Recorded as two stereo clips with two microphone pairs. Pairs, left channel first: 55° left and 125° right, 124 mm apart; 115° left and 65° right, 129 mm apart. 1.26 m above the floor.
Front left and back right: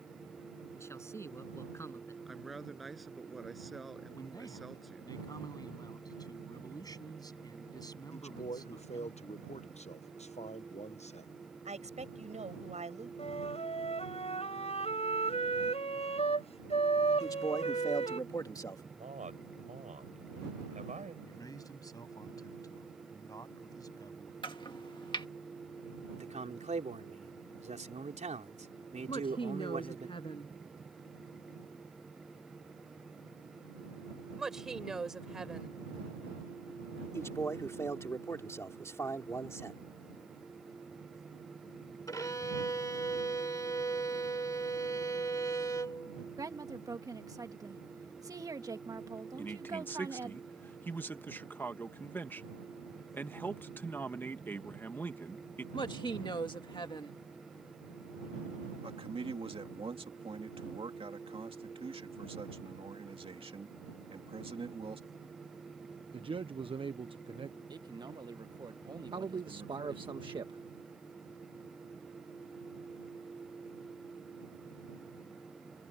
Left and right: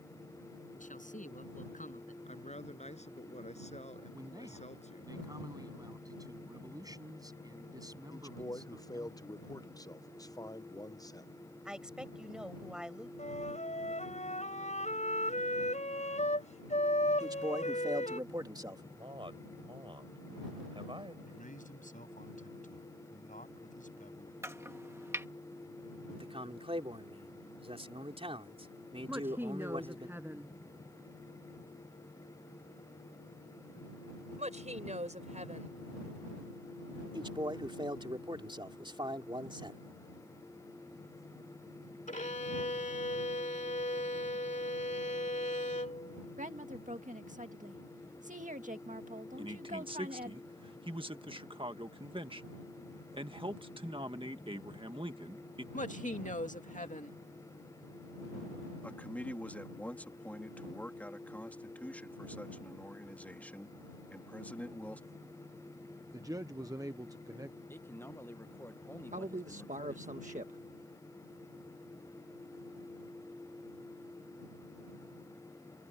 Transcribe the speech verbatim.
We shall see what will come of it. I'm rather nice about what I sell and when who I sell to. They commonly amount to revolutions and dismemberments. Each boy who failed to report himself was fined one cent. I expect you know who I loot. Each boy who failed to report himself. Odd, odd. Have I raised himself on tiptoe, not with his pebble? The common Claiborne man, possessing only talents, may Much do only what has been. Heaven. Much he knows of heaven. Each boy who failed to report himself was fined one cent. Grandmother broke in excitedly. See here, Jake Marple, don't you go try and... In eighteen sixty, he was at the Chicago Convention and helped to nominate Abraham Lincoln. Much he knows of heaven. A committee was at once appointed to work out a constitution for such an organization, and President Wilson... The judge was unable to connect... They can normally record only... Probably the spar of some ship.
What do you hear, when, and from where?
0.7 s a man speaking: 125° left
2.2 s a woman speaking: 145° left
4.1 s a man speaking: 5° right
8.1 s a man speaking: 60° left
11.7 s a woman speaking: 150° right
13.2 s a flute: 90° left
17.2 s a man speaking: 5° right
19.0 s a man speaking: 115° right
21.2 s a man speaking: 115° left
24.4 s chopping: 5° left
26.1 s a man speaking: 110° right
29.1 s a woman speaking: 10° left
34.4 s a woman speaking: 40° right
37.1 s a man speaking: 15° right
42.1 s a violin: 115° left
46.4 s a woman speaking: 65° right
49.4 s a man speaking: 20° right
55.7 s a woman speaking: 105° left
58.8 s a man speaking: 170° right
66.1 s a man speaking: 120° right
67.7 s a man speaking: 175° right
69.1 s a man speaking: 80° right